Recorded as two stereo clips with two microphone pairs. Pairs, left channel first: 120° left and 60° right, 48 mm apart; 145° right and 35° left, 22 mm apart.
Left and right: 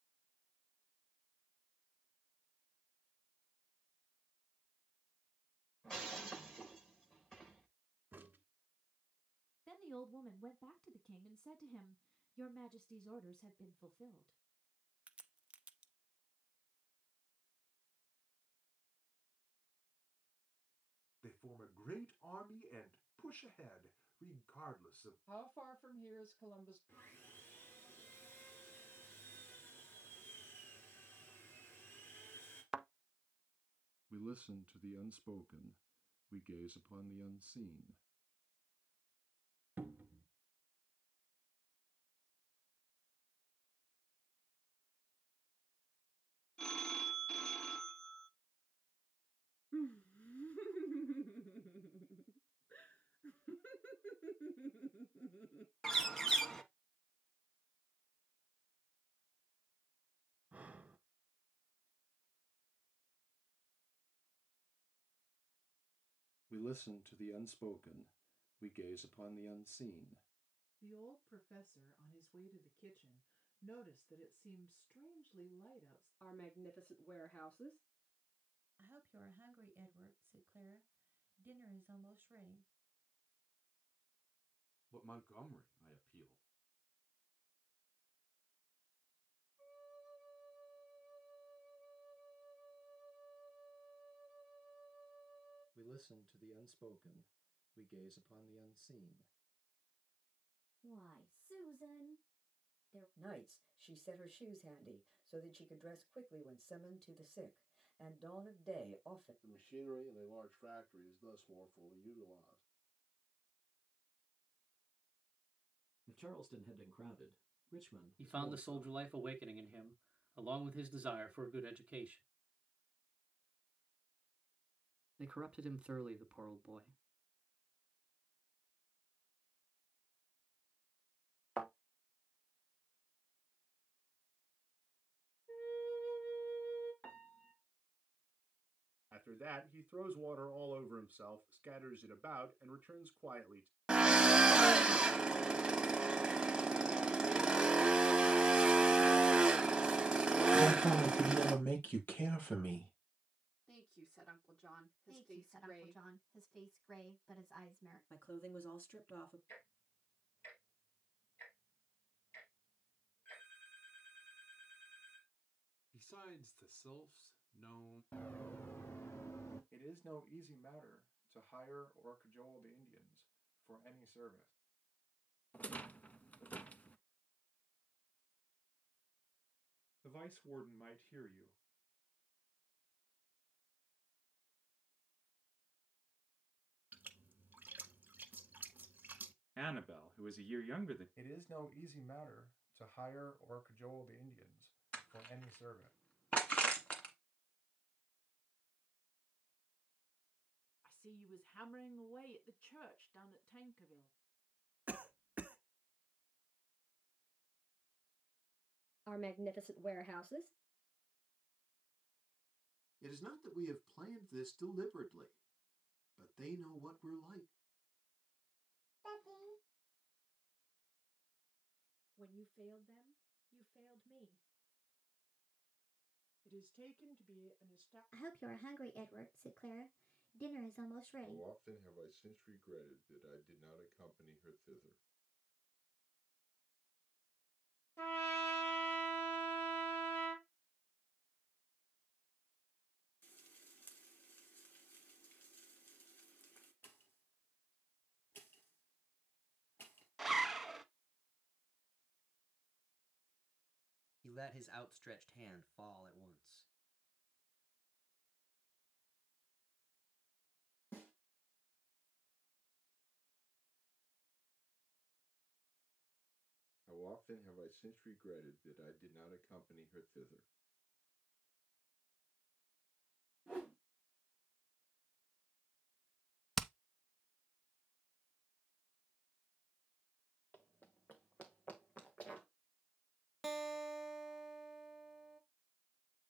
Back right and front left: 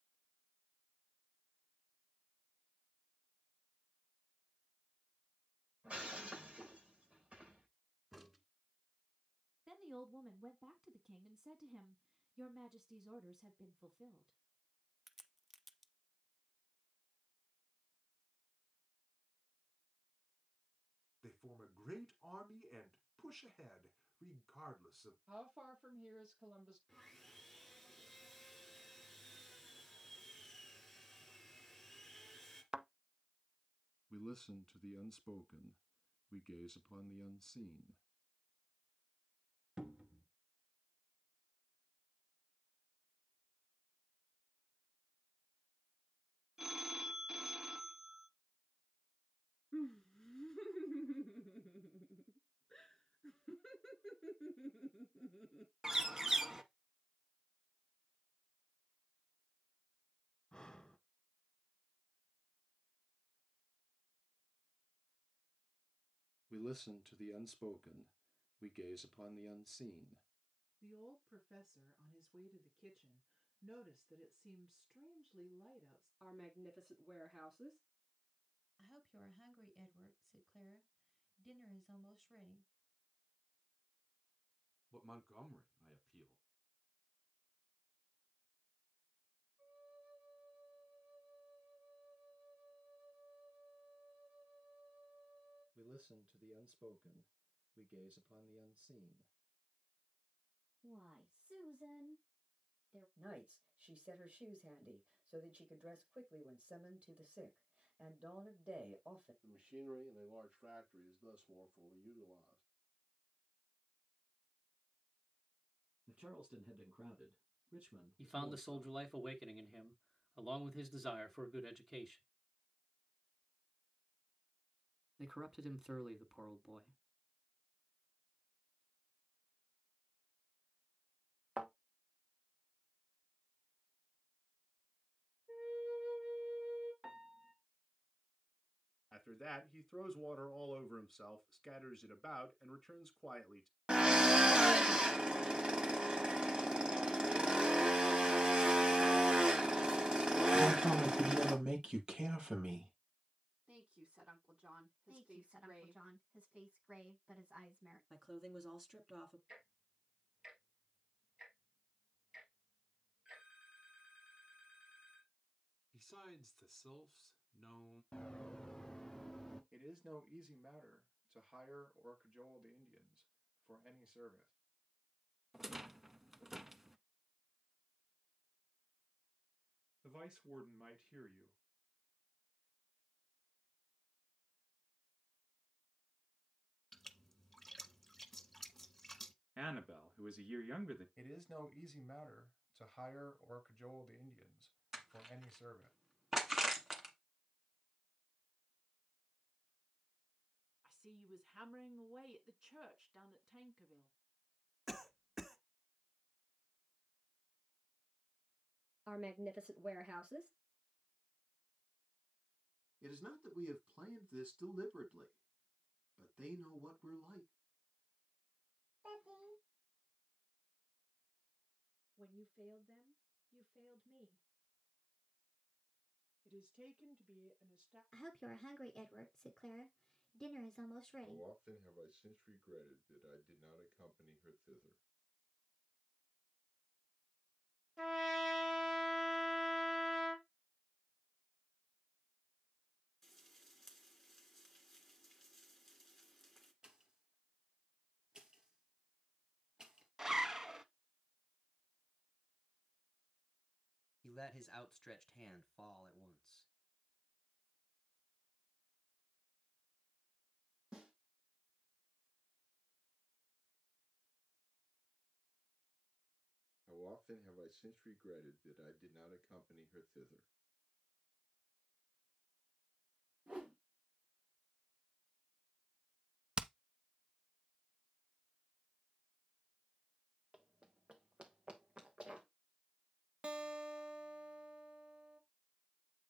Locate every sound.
5.8 s breaking glass: 50° left, 6.5 m
8.1 s a crack: 45° right, 1.3 m
9.7 s a woman speaking: 65° left, 1.2 m
15.1 s a crack: 45° right, 0.7 m
21.2 s a man speaking: 125° left, 1.7 m
25.3 s a woman speaking: 80° left, 3.5 m
26.9 s sawing: 130° left, 2.5 m
32.7 s a thud: 10° left, 0.7 m
34.1 s a man speaking: 95° right, 1.3 m
39.8 s a cupboard door: 15° right, 1.0 m
46.6 s a phone ringing: 65° left, 1.0 m
49.7 s laughter: 165° left, 2 m
55.8 s a bird: 55° left, 0.9 m
60.5 s breathing: 110° right, 0.9 m
66.5 s a man speaking: 120° left, 2.0 m
70.8 s a woman speaking: 85° left, 2.5 m
76.2 s a woman speaking: 100° left, 1.8 m
78.8 s a woman speaking: 60° right, 1.9 m
84.9 s a man speaking: 130° left, 1.7 m
89.6 s a flute: 35° left, 4 m
95.8 s a man speaking: 40° left, 6.5 m
100.8 s a woman speaking: 65° left, 4.5 m
103.2 s a woman speaking: 40° left, 4 m
109.4 s a man speaking: 55° left, 4.5 m
116.1 s a man speaking: 35° left, 4.5 m
118.2 s a man speaking: 35° right, 1.2 m
125.2 s a man speaking: 20° right, 1.3 m
131.6 s a thud: 50° left, 2.5 m
135.5 s a flute: 65° left, 3 m
137.0 s a piano: 70° left, 2.0 m
139.1 s a man speaking: 75° right, 1.4 m
143.9 s a drill: 15° left, 2.5 m
150.5 s a man speaking: 75° left, 4.5 m
153.7 s a woman speaking: 55° left, 6.5 m
155.1 s a woman speaking: 45° left, 6.5 m
158.1 s a woman speaking: 100° left, 1.9 m
159.5 s ticking: 85° left, 4 m
163.2 s a phone ringing: 75° left, 4.5 m
165.9 s a man speaking: 130° left, 1.5 m
168.1 s running footsteps: 170° left, 1.2 m; by 169.6 s 125° left, 1.4 m
169.7 s a man speaking: 85° left, 3.5 m
175.5 s a rattle: 100° left, 0.6 m
180.0 s a man speaking: 70° left, 3 m
186.9 s a splash: 75° right, 1.1 m
189.6 s a man speaking: 45° left, 1.9 m
191.2 s a man speaking: 140° left, 2.5 m
194.9 s crushing: 90° left, 1.9 m
200.8 s a woman speaking: 80° left, 1.9 m
204.9 s a cough: 45° right, 1.2 m
209.1 s a woman speaking: 55° left, 2.5 m
213.0 s a man speaking: 35° left, 4.5 m
219.0 s a child speaking: 45° left, 4 m
222.2 s a woman speaking: 40° left, 6 m
226.4 s a woman speaking: 65° left, 4 m
228.1 s a woman speaking: 135° left, 1.7 m
231.2 s a man speaking: 35° left, 3 m
238.0 s a trumpet: 105° left, 3 m
243.2 s frying: 125° left, 2.5 m
246.8 s a pop: 85° left, 1.7 m
250.2 s a zipper: 20° left, 0.6 m
254.2 s a man speaking: 175° right, 1.4 m
260.9 s a snare drum: 75° left, 5 m
266.9 s a man speaking: 90° left, 3 m
273.5 s a whoosh: 50° left, 2.5 m
276.6 s hammering: 40° left, 0.6 m
280.5 s running footsteps: 75° left, 1.2 m; by 282.5 s 60° left, 3.5 m
283.4 s a guitar: 30° left, 0.8 m